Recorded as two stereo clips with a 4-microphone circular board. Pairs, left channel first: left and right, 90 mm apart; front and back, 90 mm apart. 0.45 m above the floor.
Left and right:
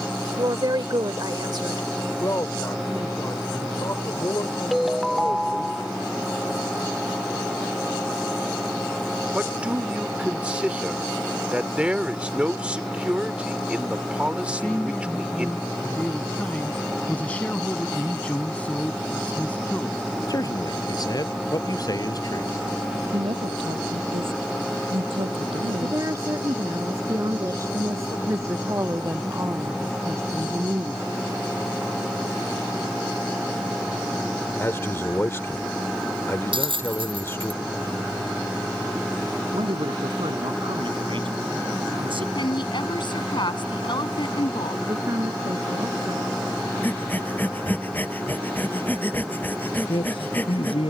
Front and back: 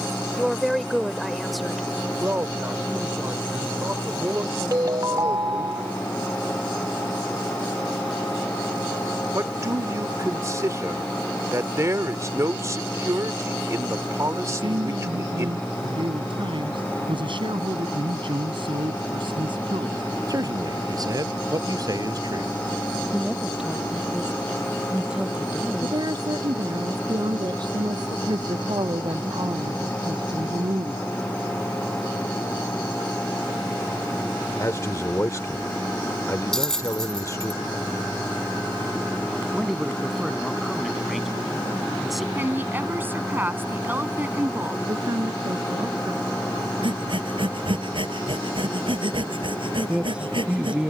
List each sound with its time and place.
0.4 s a woman speaking: 90° right
2.2 s a man speaking: 125° left
4.7 s a ringtone: straight behind
9.3 s a man speaking: 160° right
14.5 s a man speaking: 165° left
20.3 s a man speaking: 135° left
23.1 s a woman speaking: 100° right
25.8 s a woman speaking: 145° right
28.3 s a woman speaking: 145° right
34.6 s a man speaking: 40° left
36.5 s a bell: 85° right
39.5 s a man speaking: 90° right
42.4 s a woman speaking: 115° left
44.9 s a woman speaking: 135° right
46.8 s breathing: 160° left
49.9 s a man speaking: 100° left